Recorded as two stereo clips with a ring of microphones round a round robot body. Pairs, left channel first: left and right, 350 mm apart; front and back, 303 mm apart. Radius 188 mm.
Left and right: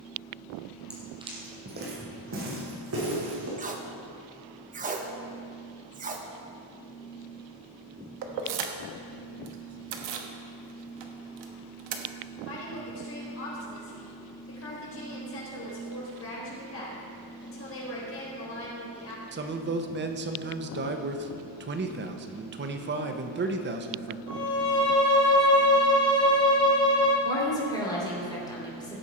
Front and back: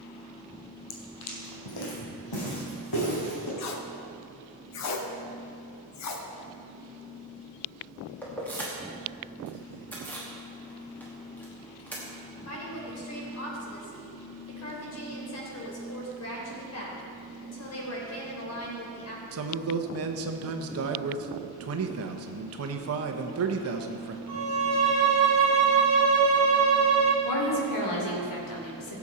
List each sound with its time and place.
0.9 s footsteps: 5° right, 1.6 m; by 3.5 s 40° right, 4.5 m
3.6 s tape being pulled: 25° right, 1.0 m
8.2 s keys jangling: 85° right, 1.1 m
12.4 s a woman speaking: 35° left, 3.5 m
19.3 s a man speaking: 145° right, 0.9 m
24.3 s a violin: 30° left, 4 m
27.2 s a woman speaking: 10° left, 3 m